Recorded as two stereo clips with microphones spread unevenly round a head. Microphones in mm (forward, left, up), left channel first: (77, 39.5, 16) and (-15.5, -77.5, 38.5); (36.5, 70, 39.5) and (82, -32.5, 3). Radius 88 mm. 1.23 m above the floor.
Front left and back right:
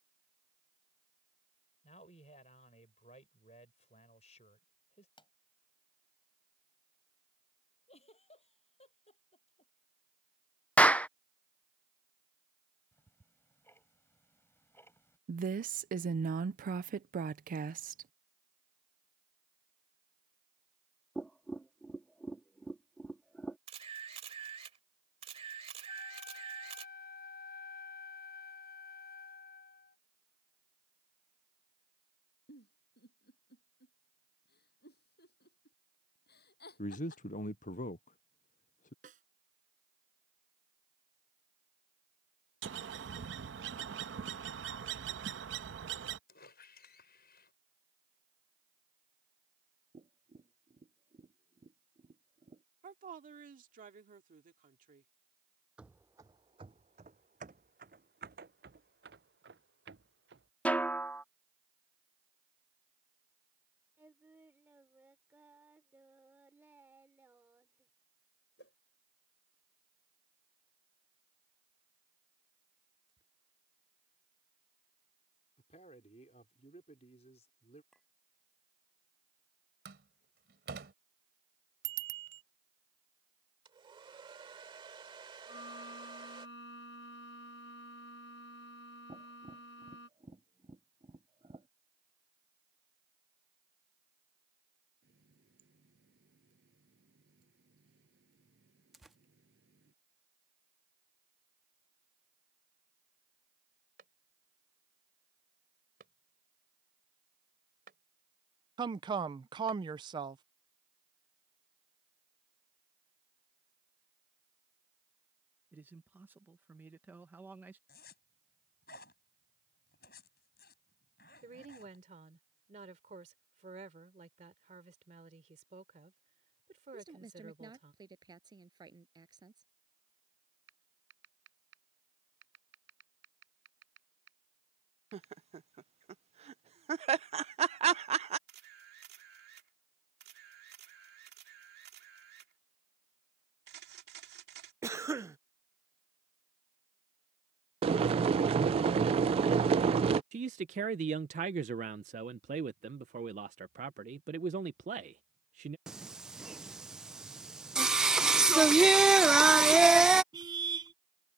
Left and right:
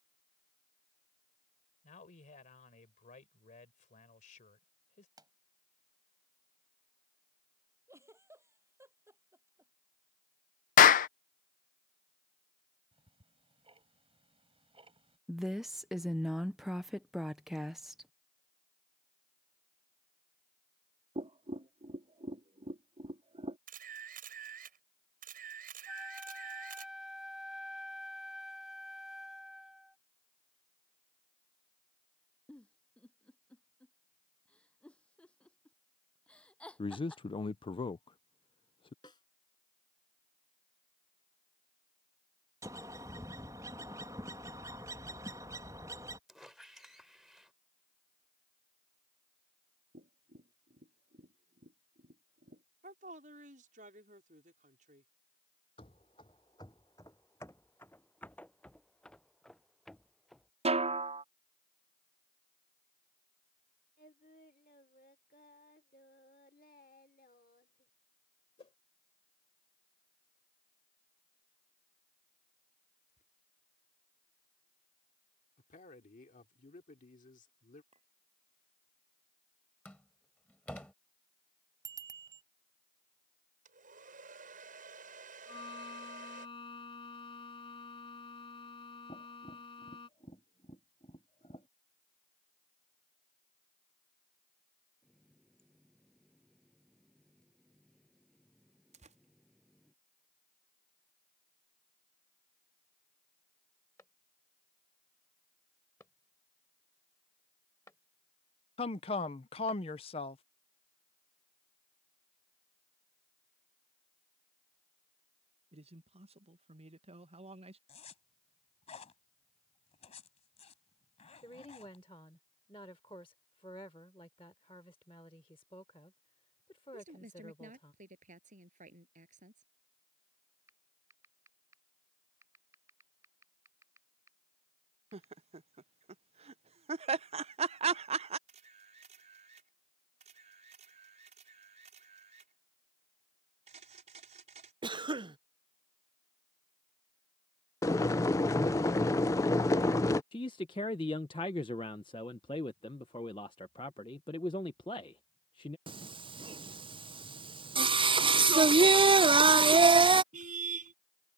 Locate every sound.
1.8 s a man speaking: 110° left
5.2 s a pop: 10° right
7.9 s a giggle: straight ahead
10.8 s a clap: 130° left
12.9 s ticking: 25° right
15.3 s a woman speaking: 130° right
21.1 s tapping: 35° right
23.7 s a camera shutter: 80° right
25.9 s a flute: 25° left
32.5 s a giggle: 35° left
36.8 s a man speaking: 60° left
39.0 s a snare drum: straight behind
42.6 s a bird: 145° right
46.3 s a squeak: 30° left
49.9 s tapping: 70° right
52.8 s a woman speaking: 95° right
55.8 s running footsteps: 150° left; by 60.5 s 160° right
60.6 s a snare drum: 30° right
64.0 s singing: 155° left
68.6 s a whoosh: 85° left
73.1 s tearing paper: 165° left
75.6 s a man speaking: 110° left
77.9 s a clink: 35° right
79.8 s a door slam: 165° right
81.8 s a bicycle bell: 140° right
83.7 s a hair dryer: 70° right
85.5 s a violin: 80° left
89.1 s tapping: 170° left
95.0 s a running tap: 160° right
98.9 s tearing paper: 40° right
104.0 s a clap: 170° right
108.8 s a woman speaking: 165° left
115.7 s a man speaking: 50° right
117.9 s a zipper: 95° left
121.4 s a woman speaking: straight behind
126.9 s a woman speaking: 65° right
130.7 s typing on a keyboard: 140° right
135.1 s laughter: 75° right
138.5 s a camera shutter: 115° right
144.8 s a cough: 55° right
147.8 s boiling: 170° right
150.3 s a man speaking: straight behind
155.9 s singing: 40° right
160.3 s a car horn: 65° right